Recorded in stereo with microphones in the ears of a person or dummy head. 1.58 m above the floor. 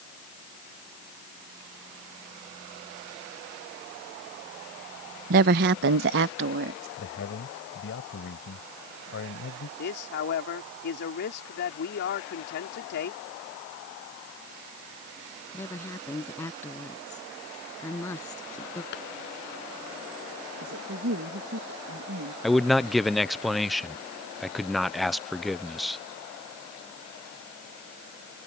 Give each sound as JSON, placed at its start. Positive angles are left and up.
{"t": 5.3, "sound": "a woman speaking", "side_deg": -50}
{"t": 7.0, "sound": "a man speaking", "side_deg": 70}
{"t": 9.8, "sound": "a man speaking", "side_deg": 60}
{"t": 15.5, "sound": "a woman speaking", "side_deg": 15}
{"t": 18.9, "sound": "tapping", "side_deg": 65}
{"t": 20.6, "sound": "a woman speaking", "side_deg": -70}
{"t": 22.4, "sound": "a man speaking", "side_deg": 0}